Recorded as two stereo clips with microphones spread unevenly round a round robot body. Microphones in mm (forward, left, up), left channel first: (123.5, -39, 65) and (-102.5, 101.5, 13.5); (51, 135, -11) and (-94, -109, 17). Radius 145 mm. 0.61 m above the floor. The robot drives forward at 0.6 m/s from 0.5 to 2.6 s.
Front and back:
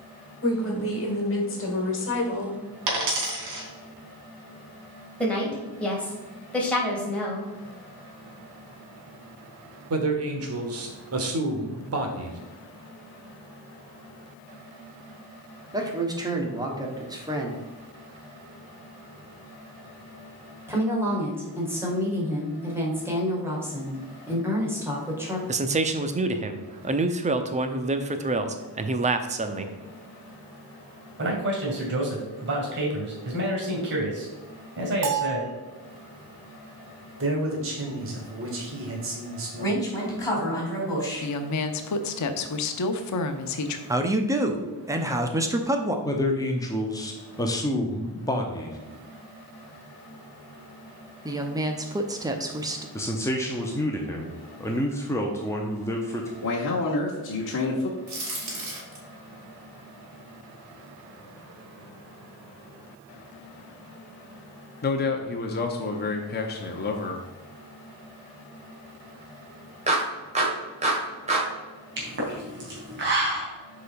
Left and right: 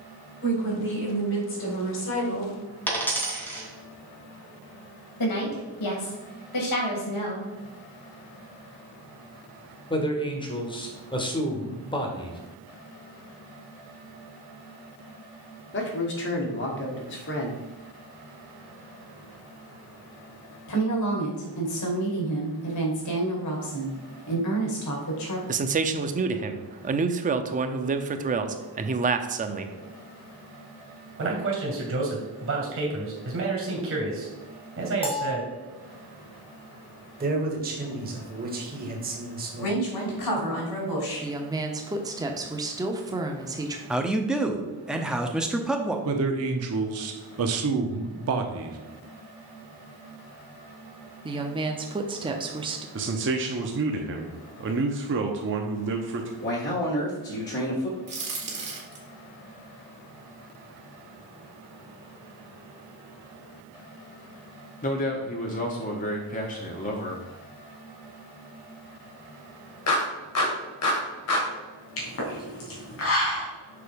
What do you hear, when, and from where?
0.4 s a woman speaking: 10° left, 3 m; by 2.6 s 15° left, 1.9 m
2.9 s a dropped coin: 145° left, 3 m
5.2 s a woman speaking: 55° left, 3 m
9.9 s a man speaking: 130° left, 1.7 m
15.7 s a man speaking: 85° left, 1.7 m
20.7 s a woman speaking: 70° left, 2.5 m
25.5 s a man speaking: straight behind, 0.7 m
31.2 s a man speaking: 165° right, 2.5 m
35.0 s a bell: 130° left, 1.5 m
37.2 s a man speaking: straight behind, 2 m
39.6 s a woman speaking: 45° left, 4 m
41.2 s a woman speaking: 40° right, 0.9 m
43.9 s a man speaking: 140° left, 0.9 m
46.0 s a man speaking: 115° right, 1.1 m
51.2 s a woman speaking: 175° left, 0.7 m
53.0 s a man speaking: 120° right, 0.9 m
56.4 s a man speaking: 15° left, 1.3 m
58.1 s a crack: 175° left, 3.5 m
64.8 s a man speaking: 20° left, 0.9 m
69.9 s a clap: 85° left, 2.5 m
72.0 s a pop: 100° left, 3 m